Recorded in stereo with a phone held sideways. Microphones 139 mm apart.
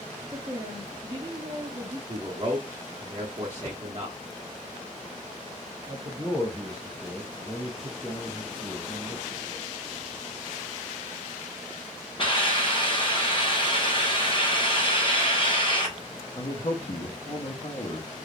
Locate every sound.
0.3 s a woman speaking: 25° right (ahead or behind), 0.5 m
2.1 s a man speaking: 35° right (ahead or behind), 0.6 m
5.9 s a man speaking: 30° left (ahead or behind), 1.3 m
12.2 s a hiss: 35° left (ahead or behind), 0.8 m
16.4 s a man speaking: 50° left (ahead or behind), 0.6 m